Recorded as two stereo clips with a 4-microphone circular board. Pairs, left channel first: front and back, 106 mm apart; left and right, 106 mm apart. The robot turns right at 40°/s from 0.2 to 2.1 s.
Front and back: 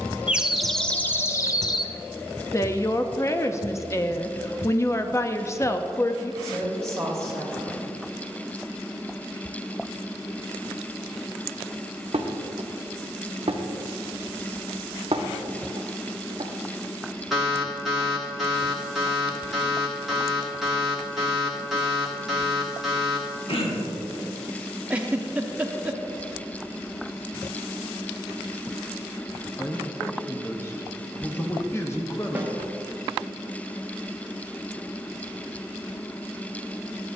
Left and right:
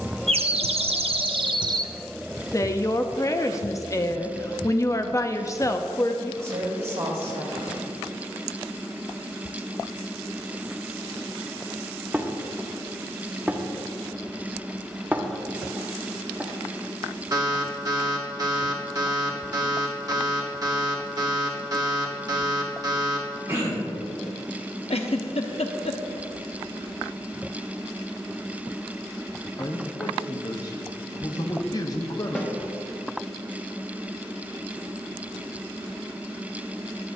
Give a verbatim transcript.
Say your prayers, Miss Eyre, when you are by yourself, for if you say the saucepan.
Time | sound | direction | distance
0.3 | a bird | 105° right | 0.5 m
2.5 | a woman speaking | 45° left | 0.5 m
6.4 | a woman speaking | 85° right | 2 m
12.1 | dishes clattering | 165° right | 0.6 m
17.3 | an alarm | 95° right | 1.6 m
23.5 | throat clearing | 30° right | 2.5 m
24.9 | a giggle | 105° left | 0.7 m
29.6 | a man speaking | 55° left | 0.8 m
32.4 | a snare drum | 155° left | 1.0 m